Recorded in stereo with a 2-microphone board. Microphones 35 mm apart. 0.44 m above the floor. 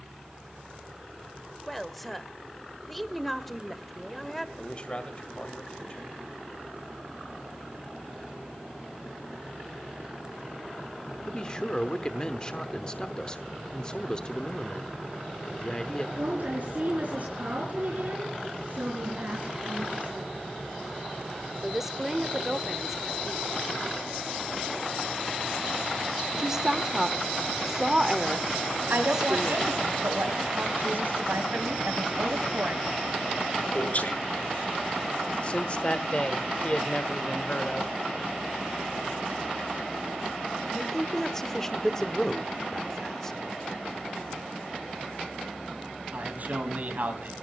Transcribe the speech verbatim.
Well, sir, the evening after you left me, I had... I wish rather to call you a creature. To be sure, wicked men shocked and stuffed us, and sold us to the milliner. But the idea... Won't I see Missus Carleton again? Sylvie asked anxiously. For this fling at the Dauphins. She saw Pop, saw Eric. I don't want anything but what you have promised to buy for me at the Court of Corn. Foolsy. Since that day, he had never been heard of. I think we have sufficient bits of road, Blackfast. I have shown thee how they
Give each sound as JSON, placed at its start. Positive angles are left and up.
{"t": 1.7, "sound": "a woman speaking", "side_deg": 5, "distance_m": 1.2}
{"t": 4.6, "sound": "a man speaking", "side_deg": 35, "distance_m": 2.0}
{"t": 11.3, "sound": "a man speaking", "side_deg": 25, "distance_m": 1.0}
{"t": 16.1, "sound": "a woman speaking", "side_deg": -45, "distance_m": 4.5}
{"t": 21.6, "sound": "a woman speaking", "side_deg": -10, "distance_m": 1.0}
{"t": 26.4, "sound": "a woman speaking", "side_deg": -15, "distance_m": 1.0}
{"t": 28.9, "sound": "a woman speaking", "side_deg": -75, "distance_m": 3.0}
{"t": 33.7, "sound": "a man speaking", "side_deg": 45, "distance_m": 6.0}
{"t": 35.4, "sound": "a man speaking", "side_deg": 35, "distance_m": 1.0}
{"t": 40.7, "sound": "a man speaking", "side_deg": 15, "distance_m": 1.2}
{"t": 46.1, "sound": "a man speaking", "side_deg": -55, "distance_m": 3.0}